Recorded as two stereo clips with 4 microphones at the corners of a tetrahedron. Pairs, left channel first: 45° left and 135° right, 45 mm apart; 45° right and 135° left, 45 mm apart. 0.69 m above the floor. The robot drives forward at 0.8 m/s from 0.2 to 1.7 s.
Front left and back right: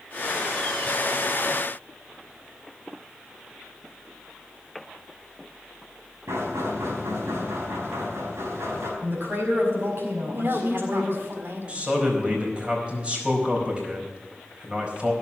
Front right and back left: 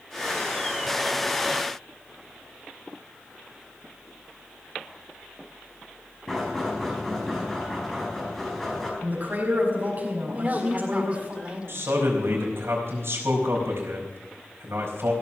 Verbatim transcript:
In the crater of the volcano, no, we have a So suddenly the captain spoke up again, and I thought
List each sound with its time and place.
6.3 s knocking: 125° right, 4.5 m
9.0 s a woman speaking: 175° right, 5 m
10.3 s a woman speaking: 165° right, 2 m
11.7 s a man speaking: 160° left, 4.5 m